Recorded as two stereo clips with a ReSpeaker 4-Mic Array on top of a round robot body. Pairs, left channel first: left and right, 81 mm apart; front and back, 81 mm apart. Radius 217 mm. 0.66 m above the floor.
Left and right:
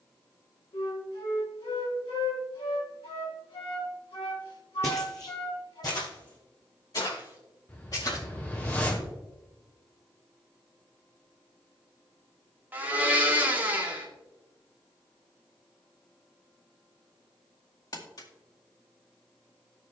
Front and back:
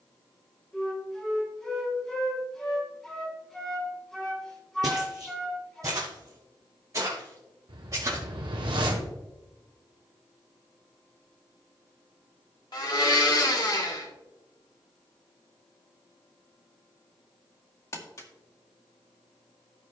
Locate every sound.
0.7 s a flute: 85° left, 2.0 m
4.8 s footsteps: 145° left, 0.6 m; by 8.2 s 130° left, 5 m
7.7 s a whoosh: 155° left, 1.1 m
12.7 s a blender: 25° right, 2 m
17.9 s crumpling: 50° left, 2 m